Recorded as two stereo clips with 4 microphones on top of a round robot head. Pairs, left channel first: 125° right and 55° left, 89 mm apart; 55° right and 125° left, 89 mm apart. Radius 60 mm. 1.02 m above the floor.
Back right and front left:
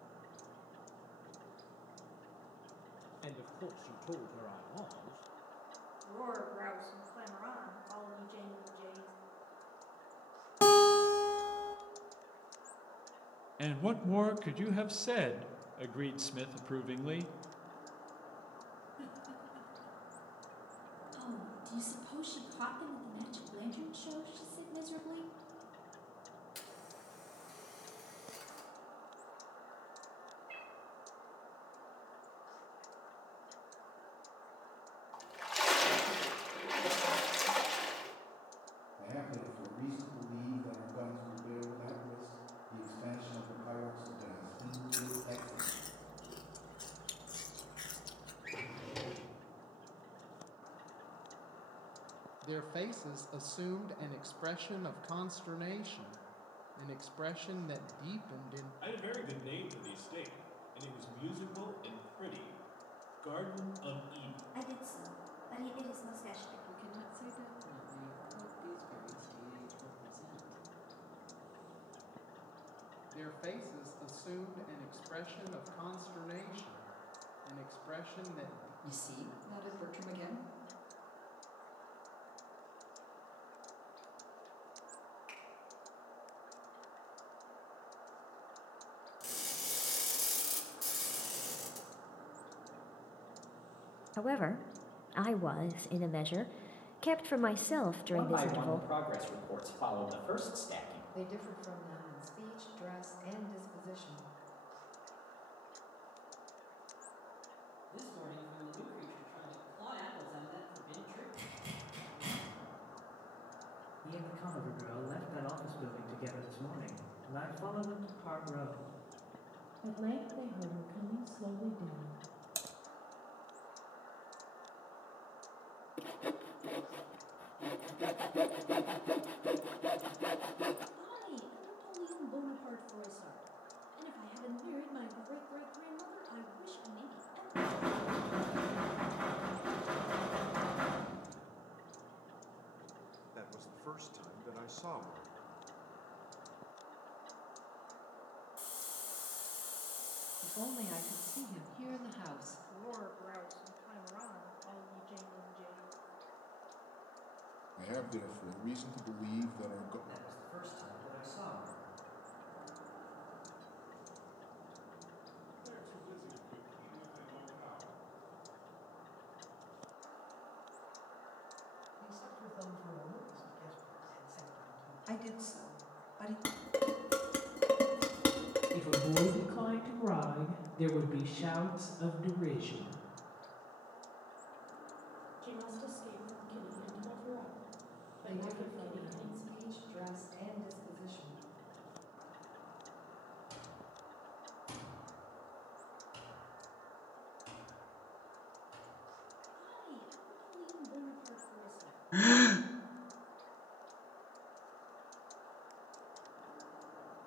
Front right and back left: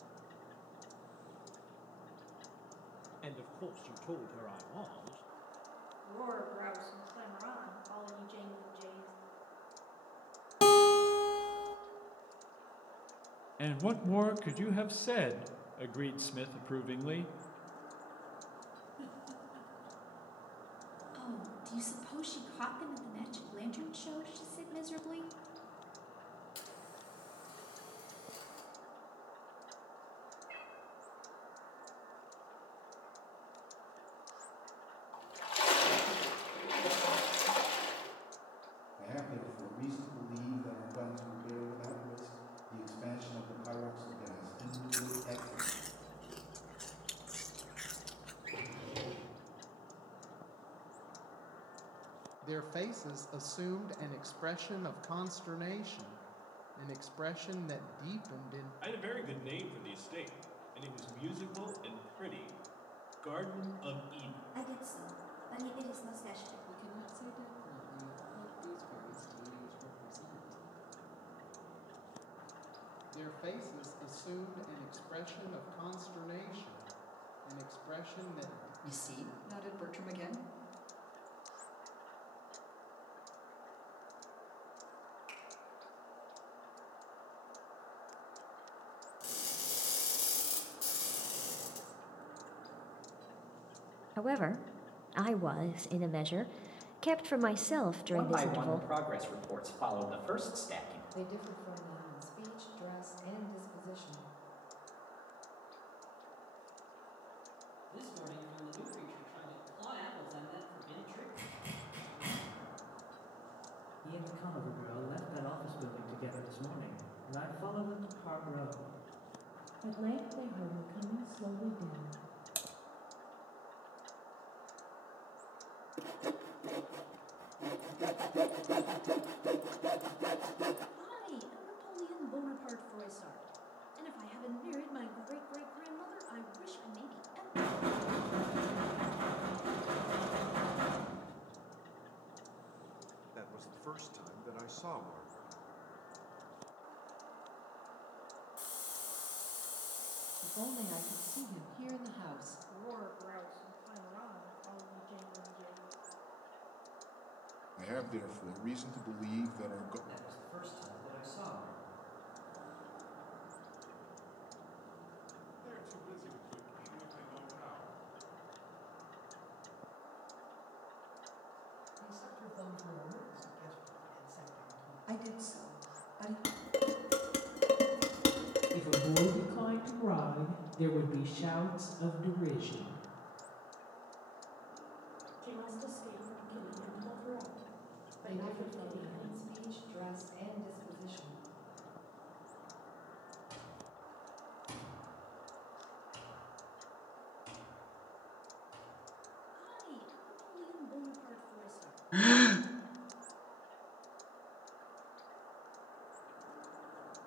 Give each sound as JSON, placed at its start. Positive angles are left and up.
{"t": 3.2, "sound": "a man speaking", "azimuth_deg": -130, "distance_m": 0.7}
{"t": 6.0, "sound": "a woman speaking", "azimuth_deg": 115, "distance_m": 2.5}
{"t": 10.6, "sound": "a guitar", "azimuth_deg": -60, "distance_m": 1.3}
{"t": 13.6, "sound": "a man speaking", "azimuth_deg": -15, "distance_m": 0.7}
{"t": 19.0, "sound": "a giggle", "azimuth_deg": 140, "distance_m": 3.0}
{"t": 21.1, "sound": "a woman speaking", "azimuth_deg": 30, "distance_m": 2.5}
{"t": 26.6, "sound": "a camera shutter", "azimuth_deg": -35, "distance_m": 3.5}
{"t": 30.5, "sound": "a cat meowing", "azimuth_deg": 65, "distance_m": 1.5}
{"t": 35.1, "sound": "a splash", "azimuth_deg": -35, "distance_m": 1.3}
{"t": 39.0, "sound": "a man speaking", "azimuth_deg": 35, "distance_m": 3.0}
{"t": 44.6, "sound": "chewing", "azimuth_deg": -140, "distance_m": 0.9}
{"t": 48.4, "sound": "a drawer", "azimuth_deg": 150, "distance_m": 0.9}
{"t": 52.4, "sound": "a woman speaking", "azimuth_deg": 80, "distance_m": 0.7}
{"t": 58.8, "sound": "a man speaking", "azimuth_deg": -155, "distance_m": 2.0}
{"t": 64.5, "sound": "a woman speaking", "azimuth_deg": 160, "distance_m": 3.0}
{"t": 66.7, "sound": "a woman speaking", "azimuth_deg": -10, "distance_m": 2.0}
{"t": 73.1, "sound": "a woman speaking", "azimuth_deg": -55, "distance_m": 2.0}
{"t": 78.8, "sound": "a woman speaking", "azimuth_deg": 30, "distance_m": 2.5}
{"t": 85.3, "sound": "a finger snap", "azimuth_deg": 130, "distance_m": 6.0}
{"t": 89.2, "sound": "crushing", "azimuth_deg": -35, "distance_m": 3.5}
{"t": 94.2, "sound": "a woman speaking", "azimuth_deg": -170, "distance_m": 0.5}
{"t": 98.1, "sound": "a man speaking", "azimuth_deg": -150, "distance_m": 2.5}
{"t": 101.1, "sound": "a woman speaking", "azimuth_deg": -45, "distance_m": 4.5}
{"t": 107.9, "sound": "a man speaking", "azimuth_deg": 110, "distance_m": 7.5}
{"t": 111.3, "sound": "a zipper", "azimuth_deg": 55, "distance_m": 4.0}
{"t": 114.0, "sound": "a man speaking", "azimuth_deg": -65, "distance_m": 3.0}
{"t": 119.8, "sound": "a woman speaking", "azimuth_deg": 95, "distance_m": 1.3}
{"t": 122.5, "sound": "typing on a keyboard", "azimuth_deg": 75, "distance_m": 0.8}
{"t": 126.0, "sound": "sawing", "azimuth_deg": 170, "distance_m": 0.6}
{"t": 131.0, "sound": "a woman speaking", "azimuth_deg": 35, "distance_m": 1.8}
{"t": 137.6, "sound": "knocking", "azimuth_deg": 130, "distance_m": 1.4}
{"t": 143.3, "sound": "a man speaking", "azimuth_deg": 90, "distance_m": 0.9}
{"t": 148.6, "sound": "a hiss", "azimuth_deg": -90, "distance_m": 2.5}
{"t": 150.4, "sound": "a woman speaking", "azimuth_deg": 155, "distance_m": 1.5}
{"t": 152.7, "sound": "a woman speaking", "azimuth_deg": 145, "distance_m": 1.1}
{"t": 157.8, "sound": "a man speaking", "azimuth_deg": -150, "distance_m": 1.1}
{"t": 160.1, "sound": "a man speaking", "azimuth_deg": 100, "distance_m": 5.0}
{"t": 165.6, "sound": "a man speaking", "azimuth_deg": 40, "distance_m": 4.0}
{"t": 172.0, "sound": "a man speaking", "azimuth_deg": 135, "distance_m": 7.0}
{"t": 175.1, "sound": "a woman speaking", "azimuth_deg": 160, "distance_m": 1.9}
{"t": 176.4, "sound": "dishes clattering", "azimuth_deg": -50, "distance_m": 0.9}
{"t": 178.7, "sound": "a woman speaking", "azimuth_deg": -55, "distance_m": 2.0}
{"t": 185.4, "sound": "a woman speaking", "azimuth_deg": 70, "distance_m": 4.5}
{"t": 188.3, "sound": "a woman speaking", "azimuth_deg": 100, "distance_m": 6.5}
{"t": 193.5, "sound": "an alarm clock", "azimuth_deg": 85, "distance_m": 4.0}
{"t": 199.6, "sound": "a woman speaking", "azimuth_deg": 35, "distance_m": 1.9}
{"t": 202.1, "sound": "a gasp", "azimuth_deg": -110, "distance_m": 0.5}